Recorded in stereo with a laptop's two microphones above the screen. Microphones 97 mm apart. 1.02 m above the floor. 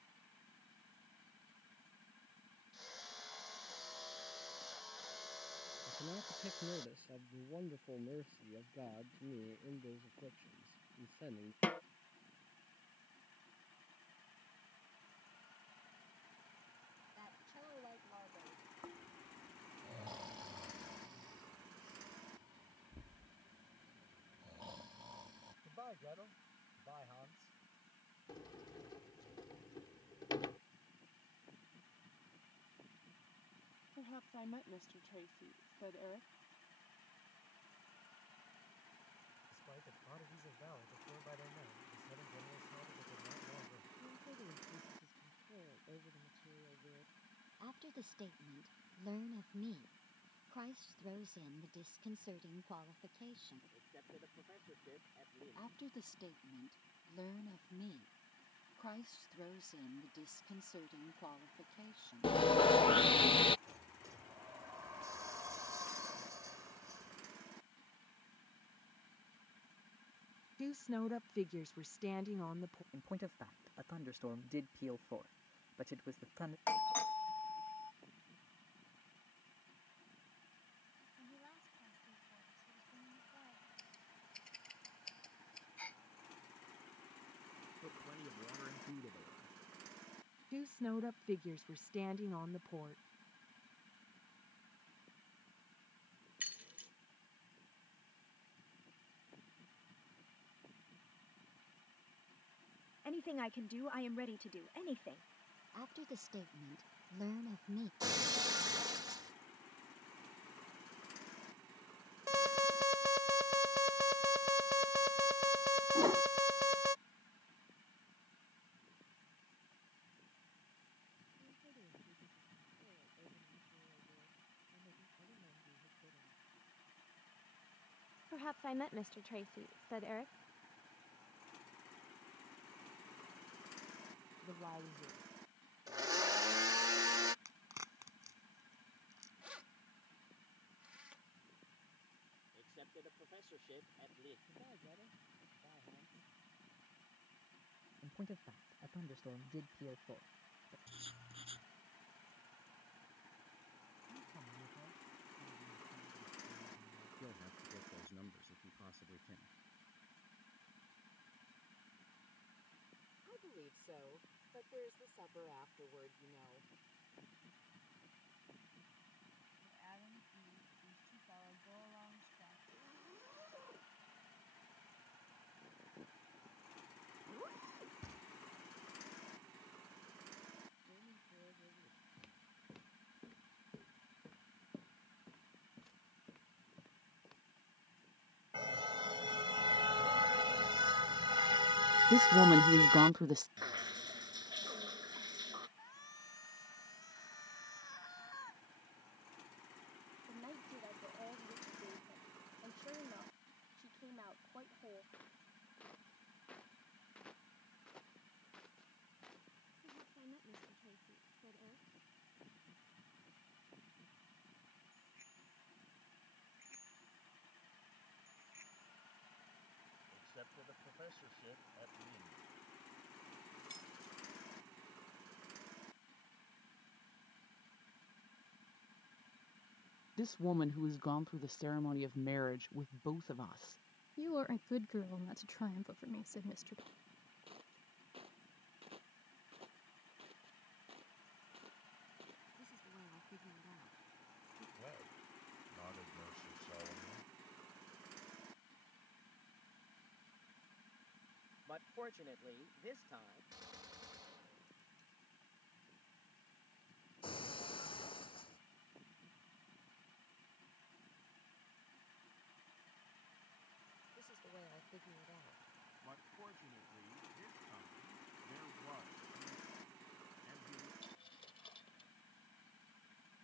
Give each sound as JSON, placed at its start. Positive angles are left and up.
{"t": 2.7, "sound": "hammering", "side_deg": -5}
{"t": 5.9, "sound": "a man speaking", "side_deg": -15}
{"t": 11.6, "sound": "a snare drum", "side_deg": 15}
{"t": 17.1, "sound": "a woman speaking", "side_deg": -45}
{"t": 18.8, "sound": "snoring", "side_deg": -50}
{"t": 25.6, "sound": "a man speaking", "side_deg": -35}
{"t": 28.3, "sound": "a sliding door", "side_deg": 45}
{"t": 34.0, "sound": "a woman speaking", "side_deg": 80}
{"t": 39.5, "sound": "a man speaking", "side_deg": 30}
{"t": 44.0, "sound": "a woman speaking", "side_deg": -50}
{"t": 47.6, "sound": "a woman speaking", "side_deg": -50}
{"t": 53.7, "sound": "a man speaking", "side_deg": -20}
{"t": 55.5, "sound": "a woman speaking", "side_deg": 45}
{"t": 62.2, "sound": "sawing", "side_deg": 60}
{"t": 63.7, "sound": "a sliding door", "side_deg": -35}
{"t": 70.6, "sound": "a woman speaking", "side_deg": 0}
{"t": 72.9, "sound": "a man speaking", "side_deg": -25}
{"t": 76.7, "sound": "a doorbell", "side_deg": 20}
{"t": 81.2, "sound": "a woman speaking", "side_deg": 0}
{"t": 83.8, "sound": "scissors", "side_deg": 10}
{"t": 85.8, "sound": "a gasp", "side_deg": 15}
{"t": 87.8, "sound": "a man speaking", "side_deg": -20}
{"t": 90.5, "sound": "a woman speaking", "side_deg": -10}
{"t": 96.4, "sound": "keys jangling", "side_deg": -15}
{"t": 103.0, "sound": "a woman speaking", "side_deg": 15}
{"t": 105.7, "sound": "a woman speaking", "side_deg": -35}
{"t": 108.0, "sound": "breaking glass", "side_deg": -40}
{"t": 112.3, "sound": "an alarm", "side_deg": -30}
{"t": 116.0, "sound": "a whoosh", "side_deg": -40}
{"t": 121.4, "sound": "a woman speaking", "side_deg": -85}
{"t": 128.3, "sound": "a woman speaking", "side_deg": 10}
{"t": 134.4, "sound": "a woman speaking", "side_deg": -25}
{"t": 135.9, "sound": "a blender", "side_deg": -40}
{"t": 137.4, "sound": "a crack", "side_deg": -35}
{"t": 139.4, "sound": "keys jangling", "side_deg": -15}
{"t": 142.5, "sound": "a man speaking", "side_deg": -85}
{"t": 144.5, "sound": "a man speaking", "side_deg": -90}
{"t": 148.0, "sound": "a man speaking", "side_deg": -40}
{"t": 150.9, "sound": "writing", "side_deg": -75}
{"t": 154.1, "sound": "a man speaking", "side_deg": -5}
{"t": 157.2, "sound": "a man speaking", "side_deg": -25}
{"t": 163.2, "sound": "a woman speaking", "side_deg": -15}
{"t": 169.6, "sound": "a woman speaking", "side_deg": -25}
{"t": 172.7, "sound": "a zipper", "side_deg": -25}
{"t": 178.0, "sound": "knocking", "side_deg": -30}
{"t": 180.9, "sound": "a woman speaking", "side_deg": -85}
{"t": 182.2, "sound": "footsteps", "side_deg": -5}
{"t": 188.5, "sound": "a car horn", "side_deg": -60}
{"t": 192.1, "sound": "a woman speaking", "side_deg": -45}
{"t": 193.6, "sound": "dripping", "side_deg": -50}
{"t": 195.8, "sound": "a shout", "side_deg": 40}
{"t": 200.3, "sound": "a woman speaking", "side_deg": -45}
{"t": 205.1, "sound": "footsteps", "side_deg": 15}
{"t": 209.8, "sound": "a woman speaking", "side_deg": -80}
{"t": 214.9, "sound": "a bicycle bell", "side_deg": -25}
{"t": 220.1, "sound": "a man speaking", "side_deg": -55}
{"t": 223.6, "sound": "keys jangling", "side_deg": 45}
{"t": 230.2, "sound": "a woman speaking", "side_deg": 45}
{"t": 234.2, "sound": "a woman speaking", "side_deg": 35}
{"t": 236.8, "sound": "footsteps", "side_deg": -70}
{"t": 242.6, "sound": "a woman speaking", "side_deg": -10}
{"t": 244.8, "sound": "a man speaking", "side_deg": 10}
{"t": 251.7, "sound": "a man speaking", "side_deg": -25}
{"t": 253.5, "sound": "a gunshot", "side_deg": -40}
{"t": 257.2, "sound": "breaking glass", "side_deg": 60}
{"t": 264.1, "sound": "a woman speaking", "side_deg": 50}
{"t": 266.0, "sound": "a man speaking", "side_deg": -25}
{"t": 271.0, "sound": "a dropped coin", "side_deg": 70}